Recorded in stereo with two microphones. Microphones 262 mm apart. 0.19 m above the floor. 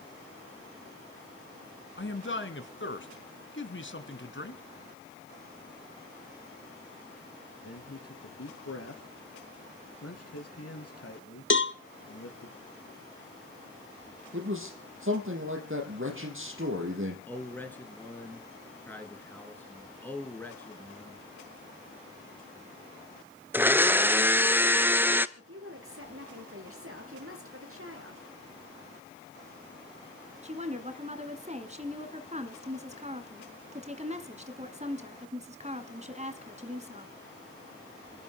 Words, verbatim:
I am dying of thirst. Give me something to drink. Then he took a deep breath, clenched his hands tightly, and lifted. It was something like that wretched story they... Oh, wretched one, cried the talisman. Oh, wretched one. If you will accept nothing for yourself, you must for the child. She wondered what her mother would say if she knew of her promise to Missus Carleton, to take a message to Fort Sumter if Missus Carleton should ask her to do so.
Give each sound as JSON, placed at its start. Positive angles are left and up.
{"t": 2.0, "sound": "a man speaking", "side_deg": 45, "distance_m": 1.9}
{"t": 7.6, "sound": "a man speaking", "side_deg": 65, "distance_m": 4.0}
{"t": 11.5, "sound": "a cowbell", "side_deg": 45, "distance_m": 0.8}
{"t": 14.3, "sound": "a man speaking", "side_deg": -50, "distance_m": 5.5}
{"t": 17.3, "sound": "a man speaking", "side_deg": 5, "distance_m": 3.5}
{"t": 23.5, "sound": "a blender", "side_deg": -10, "distance_m": 0.6}
{"t": 25.4, "sound": "a woman speaking", "side_deg": -55, "distance_m": 3.5}
{"t": 30.4, "sound": "a woman speaking", "side_deg": -25, "distance_m": 2.0}